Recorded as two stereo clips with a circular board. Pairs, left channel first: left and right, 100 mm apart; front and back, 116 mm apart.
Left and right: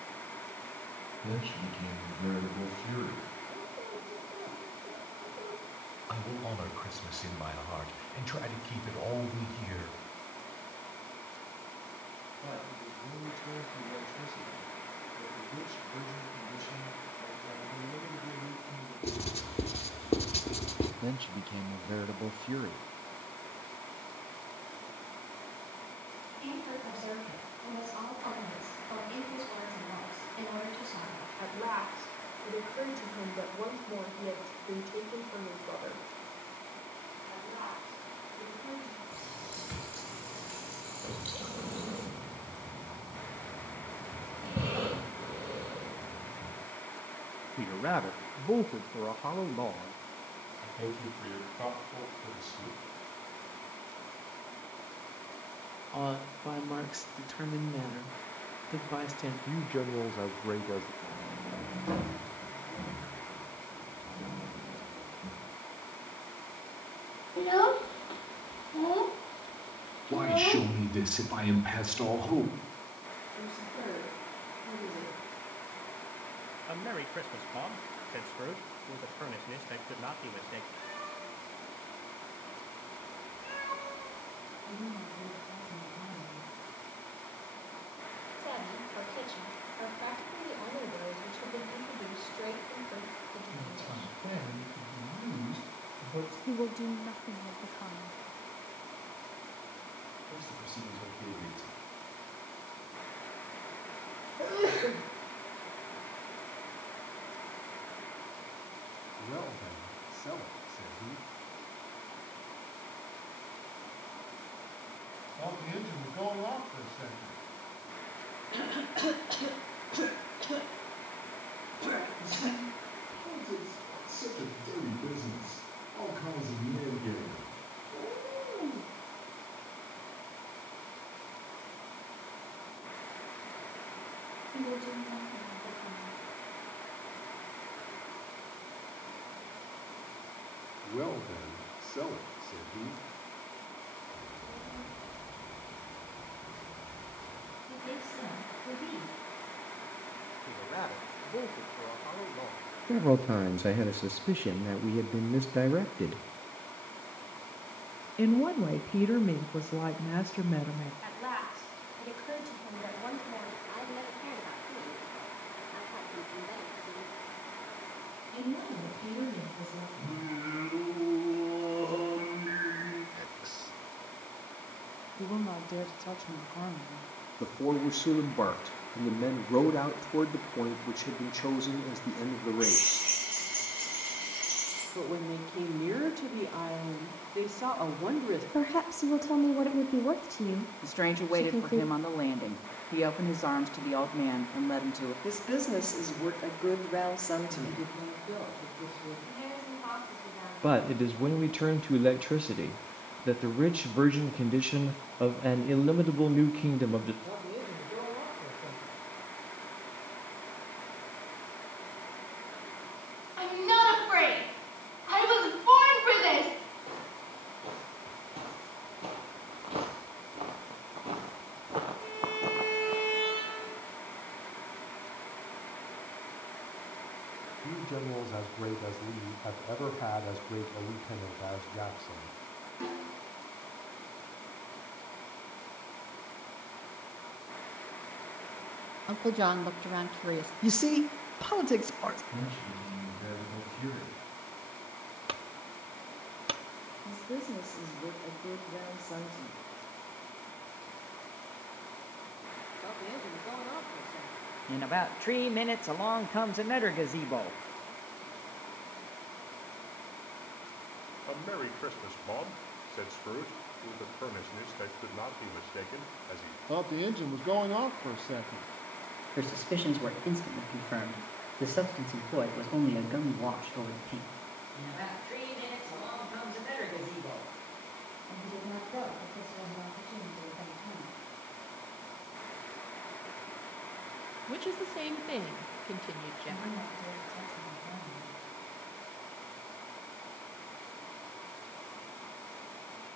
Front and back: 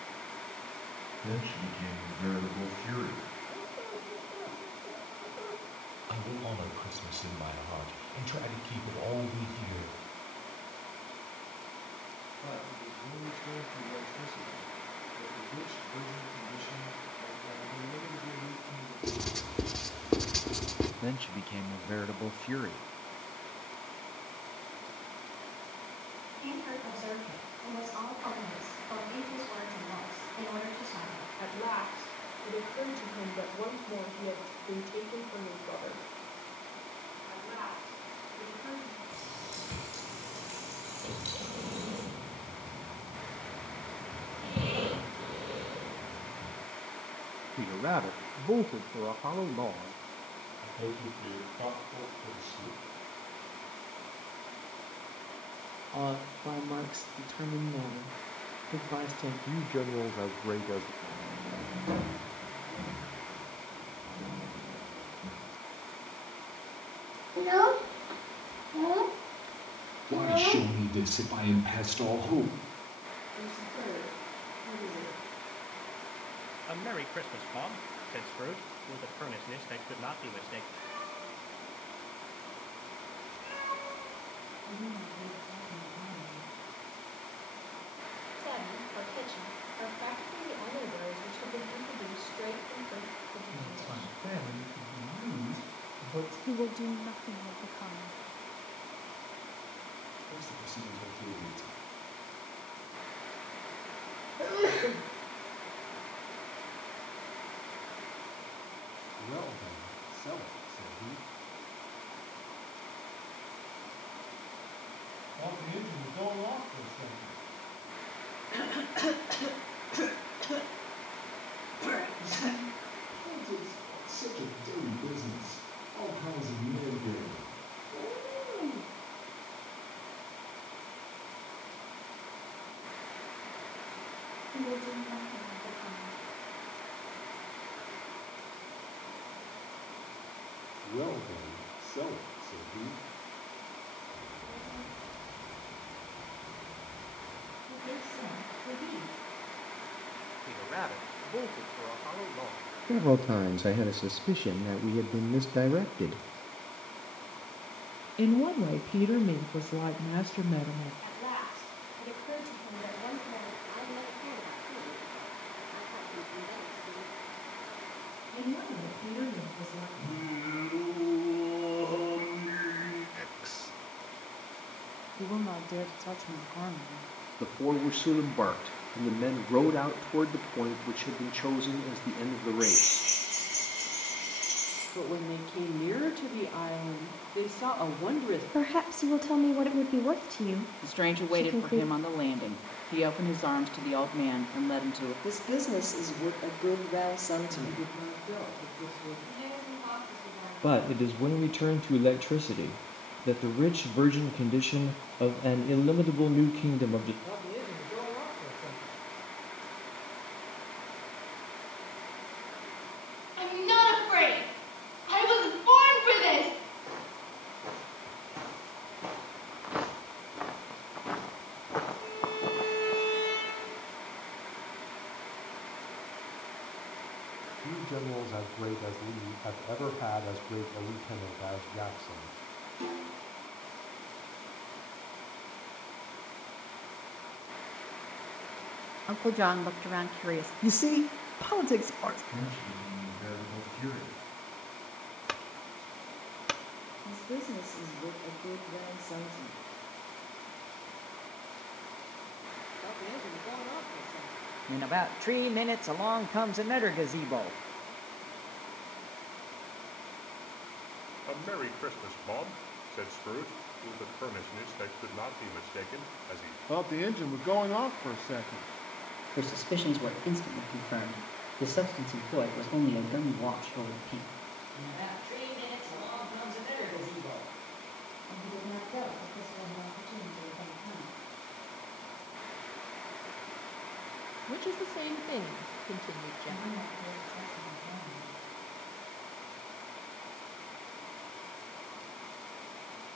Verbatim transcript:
Then she became in a veritable fury. I will honor Christmas in my heart and try to keep it all the year. But it is when we turn to electricity that the rich virgin condition of the kingdom. Then she became a veritable fury. Hanford observed her and was all eagerness from in his words and looks in order to solve it. At last, it occurred to him that once more he had been taken from his brother. At last, it occurred to him. Peter Rabbit bolted for a hollow log. Poking for your thoughtful pursuit. Awed by Mark's determined manner, the bystanders. You generals as great as. No? No? Why show me this if I am past all hope? Lucifer, what is it? A Merry Christmas, Bob, said Scrooge, with an earnestness that could not be mistaken. Savvy, or kitchen, are practically the only words which have been introduced straight from Greek into English. By then could be used, but he will do nothing of the kind. What's the proceedings of the idiot? Well then, sell it, said he. Thought the engine was going off for a second. Politics are such a dirty business. All kinds of men here. He will do nothing of the kind. Well then, sell it, said he. If so, for thee. Peter Rabbit bolted for a hollow log. Several times I had a suspicion that we had been misdirected. In one way, Peter Mink was like Master Meadowman. At last, it occurred to him that once more I've never cared about killing before. I have something better to do. In one way, Peter Mink was like He will not dare to touch me and harm me. The four were soon embarked, and the men rowed out toward the point which had been chosen as the end of the race. But when they came nearer to the island, they saw a wondrous... Perhaps you will tell me what it would be worth to you. The stranger waited for him on the landing. He opened his arms to the old man and led him to it. This business is worth a good round sum to me. He did not doubt that this was... But it is when we turn to electricity that the rich virgin condition of an illimitable new kingdom of... De- I'm not afraid! I was born for this! Few generals as great as Lee have ever had as great a lieutenant as Jackson. Uncle John looked around curious. You see, politics are... Then she became a veritable fury. This business is worth a good round sum to me. Thought the engine was going off for a second. In about three minutes, along comes another gazebo. A Merry Christmas, Bob, said Scrooge, with an earnestness that could not be mistaken, as he thought the engine was going off for a second. Her suspicions were instantly confirmed. The substance employed was only a gummy wash over the paint. In about three minutes, along comes another gazebo. And he did not doubt that this was an opportunity of any kind. Which is the same thing, continued Gemma. I'm not going to touch my hand.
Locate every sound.
1.2 s a man speaking: 110° right, 4.5 m
3.5 s a squeak: 90° right, 2 m
6.1 s a man speaking: 175° left, 3 m
12.4 s a man speaking: 35° right, 6 m
19.0 s writing: 85° left, 0.8 m
21.0 s a man speaking: 80° right, 0.6 m
26.4 s a woman speaking: 115° right, 7.5 m
31.4 s a woman speaking: 30° right, 3.5 m
37.2 s a woman speaking: 105° right, 7 m
39.1 s a running tap: 165° right, 8 m
41.0 s breathing: 155° right, 3.5 m
47.6 s a man speaking: 160° left, 0.6 m
50.6 s a man speaking: straight behind, 4.5 m
55.9 s a woman speaking: 175° right, 1.2 m
59.5 s a man speaking: 35° left, 0.5 m
61.0 s a sliding door: 145° right, 8.5 m
67.4 s a child speaking: 125° left, 0.7 m
70.1 s a man speaking: 170° right, 2.5 m
73.4 s a woman speaking: 130° right, 9 m
76.7 s a man speaking: 65° right, 1.0 m
80.7 s a cat meowing: 105° right, 6.5 m
84.7 s a woman speaking: 170° right, 7 m
88.4 s a woman speaking: 130° right, 3 m
93.5 s a man speaking: 115° right, 4.5 m
96.5 s a woman speaking: 45° left, 0.9 m
100.3 s a man speaking: 15° right, 4 m
104.4 s a sneeze: 130° right, 2.5 m
109.2 s a man speaking: 35° left, 1.8 m
115.4 s a man speaking: straight behind, 4.5 m
118.5 s a cough: 60° right, 2.5 m
122.2 s a man speaking: 160° right, 9 m
127.9 s a cat meowing: 105° right, 5.5 m
134.5 s a woman speaking: 110° right, 4.5 m
140.8 s a man speaking: 5° left, 2 m
144.1 s a child speaking: 110° right, 1.6 m
147.7 s a woman speaking: 175° right, 9.5 m
150.5 s a man speaking: 90° left, 1.1 m
152.9 s a man speaking: 145° right, 0.6 m
158.2 s a woman speaking: 25° left, 0.6 m
161.0 s a woman speaking: 10° right, 5 m
163.7 s a woman speaking: 160° right, 1.7 m
168.3 s a woman speaking: 55° right, 6.5 m
170.0 s singing: 35° right, 7 m
173.1 s whispering: 85° right, 0.8 m
175.2 s a woman speaking: 55° left, 1.0 m
177.4 s a man speaking: 70° left, 0.9 m
182.6 s a drill: 20° right, 5 m
184.9 s a woman speaking: 40° right, 1.9 m
188.5 s a woman speaking: 75° left, 1.1 m
190.8 s a woman speaking: 35° left, 1.0 m
195.2 s a woman speaking: 5° left, 2 m
197.5 s a woman speaking: 65° right, 7 m
199.3 s a woman speaking: 165° left, 2.5 m
200.6 s a man speaking: 15° right, 0.7 m
207.2 s a man speaking: 70° right, 2 m
213.4 s a shout: 20° right, 6.5 m
216.9 s footsteps: 115° right, 7 m; by 223.0 s 20° right, 2.5 m
222.0 s a violin: 55° right, 6 m
227.6 s a man speaking: 45° left, 1.4 m
232.8 s a snare drum: 155° right, 7 m
239.1 s a woman speaking: 110° right, 0.7 m
240.6 s a man speaking: 20° left, 0.7 m
242.3 s a man speaking: 60° right, 6 m
245.3 s a clunk: 85° right, 0.5 m
247.1 s a woman speaking: 5° left, 1.6 m
252.8 s a man speaking: 15° left, 1.9 m
254.7 s a man speaking: 135° left, 0.7 m
261.2 s a man speaking: 55° left, 1.3 m
266.7 s a man speaking: 70° right, 0.9 m
269.4 s a man speaking: 25° right, 1.8 m
274.7 s a man speaking: 165° right, 10 m
278.3 s a woman speaking: 20° right, 5 m
284.5 s a woman speaking: 15° right, 1.0 m
286.5 s a woman speaking: 150° right, 5.5 m